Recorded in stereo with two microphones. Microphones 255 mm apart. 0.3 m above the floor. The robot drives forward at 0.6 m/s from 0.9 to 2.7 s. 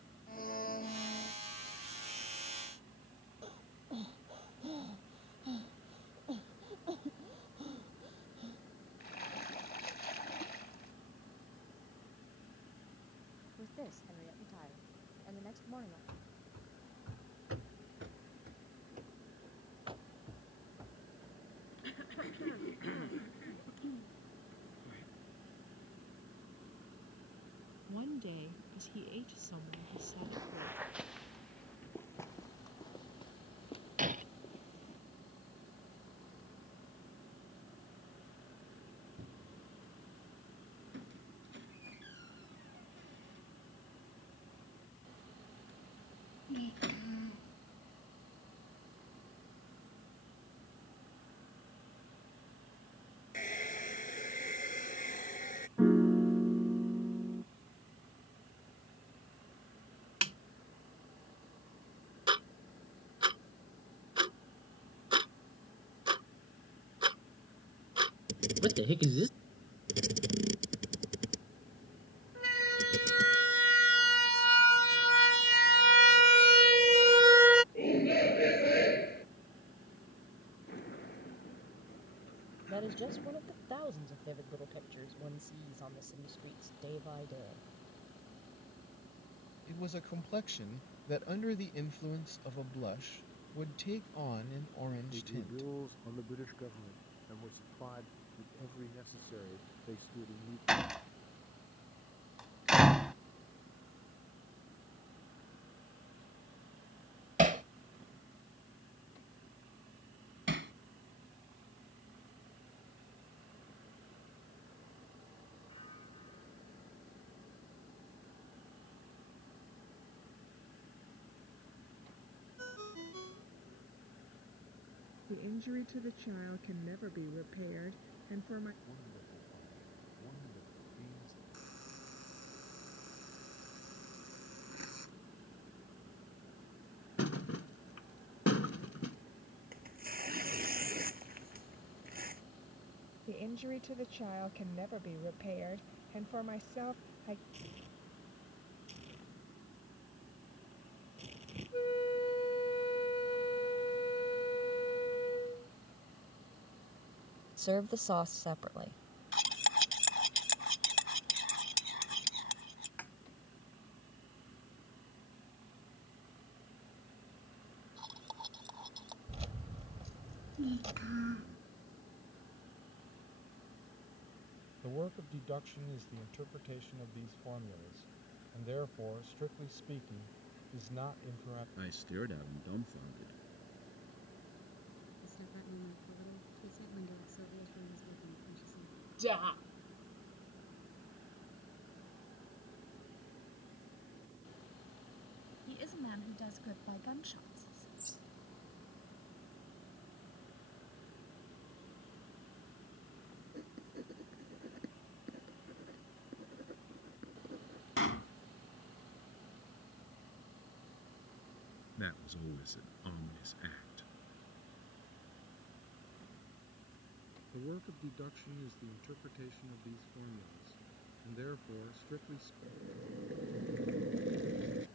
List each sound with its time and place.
0.3 s a blender: 35° left (ahead or behind)
3.4 s breathing: 25° right (ahead or behind)
9.0 s a splash: 35° left (ahead or behind)
13.6 s a woman speaking: centre (ahead or behind)
16.1 s running footsteps: 80° right; by 21.4 s 10° right (ahead or behind)
21.7 s throat clearing: 50° left (ahead or behind)
27.9 s a woman speaking: 65° right (ahead or behind)
29.7 s footsteps: 25° right (ahead or behind); by 35.0 s 25° left (ahead or behind)
34.0 s breaking glass: 30° right (ahead or behind)
39.2 s a cupboard door: 45° right (ahead or behind)
40.9 s a squeak: 45° right (ahead or behind)
46.5 s a child speaking: 65° left (ahead or behind)
53.3 s a hair dryer: 30° left (ahead or behind)
55.8 s a piano: 10° right (ahead or behind)
60.2 s a snare drum: 25° right (ahead or behind)
62.3 s ticking: 20° right (ahead or behind)
68.3 s a camera shutter: 50° right (ahead or behind)
72.3 s a siren: 60° right (ahead or behind); by 77.7 s centre (ahead or behind)
77.8 s a shout: 40° left (ahead or behind)
80.7 s a sliding door: 40° left (ahead or behind)
82.7 s a woman speaking: 20° right (ahead or behind)
89.7 s a man speaking: 40° left (ahead or behind)
95.1 s a man speaking: 5° left (ahead or behind)
100.7 s a door slam: 5° right (ahead or behind)
107.4 s hammering: 30° right (ahead or behind)
110.5 s hammering: 45° right (ahead or behind)
115.7 s a bell: 20° left (ahead or behind)
122.6 s a ringtone: 70° right (ahead or behind)
125.3 s a woman speaking: 65° right (ahead or behind)
128.8 s a man speaking: 30° left (ahead or behind)
131.5 s a buzzer: 75° right (ahead or behind)
137.2 s a thud: 65° left (ahead or behind)
139.7 s tearing paper: 35° right (ahead or behind)
143.3 s a woman speaking: 30° right (ahead or behind)
147.5 s tearing paper: 25° right (ahead or behind)
151.7 s a flute: 20° left (ahead or behind)
157.6 s a woman speaking: 20° right (ahead or behind)
159.3 s cutlery clinking: 55° left (ahead or behind)
163.0 s a snare drum: 5° left (ahead or behind)
168.0 s cutlery clinking: 15° right (ahead or behind)
169.3 s keys jangling: 25° right (ahead or behind)
170.6 s a child speaking: 50° right (ahead or behind)
174.8 s a man speaking: 25° right (ahead or behind)
181.8 s a man speaking: 45° right (ahead or behind)
185.2 s a woman speaking: 75° left (ahead or behind)
189.2 s a woman speaking: 25° right (ahead or behind)
195.7 s a woman speaking: 55° left (ahead or behind)
198.0 s a bird: 30° right (ahead or behind)
203.5 s writing: 40° right (ahead or behind)
208.0 s a pop: 55° left (ahead or behind)
212.0 s a man speaking: 65° left (ahead or behind)
217.5 s a man speaking: 45° right (ahead or behind)
222.6 s boiling: 55° right (ahead or behind)